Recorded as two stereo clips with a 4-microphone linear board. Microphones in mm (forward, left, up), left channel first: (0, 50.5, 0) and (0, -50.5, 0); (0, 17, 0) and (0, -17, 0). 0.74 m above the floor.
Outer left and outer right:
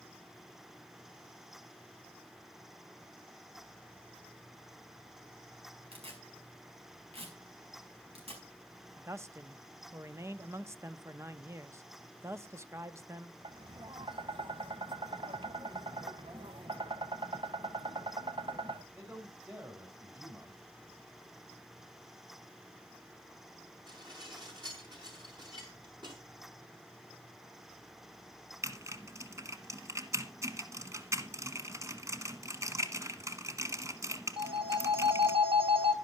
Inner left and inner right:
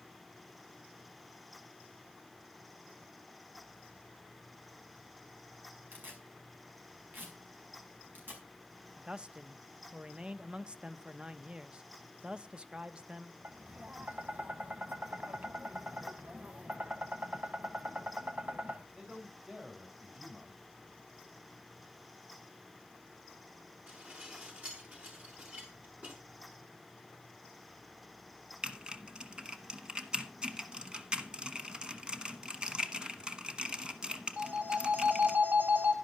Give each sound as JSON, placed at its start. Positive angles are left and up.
{"t": 5.9, "sound": "tearing paper", "side_deg": -70, "distance_m": 4.5}
{"t": 9.0, "sound": "a man speaking", "side_deg": -25, "distance_m": 0.7}
{"t": 13.4, "sound": "tapping", "side_deg": -50, "distance_m": 1.0}
{"t": 18.9, "sound": "a man speaking", "side_deg": -30, "distance_m": 4.0}
{"t": 23.9, "sound": "dishes clattering", "side_deg": -45, "distance_m": 5.0}
{"t": 28.6, "sound": "typing on a keyboard", "side_deg": -30, "distance_m": 1.0}
{"t": 34.4, "sound": "a phone ringing", "side_deg": -60, "distance_m": 1.6}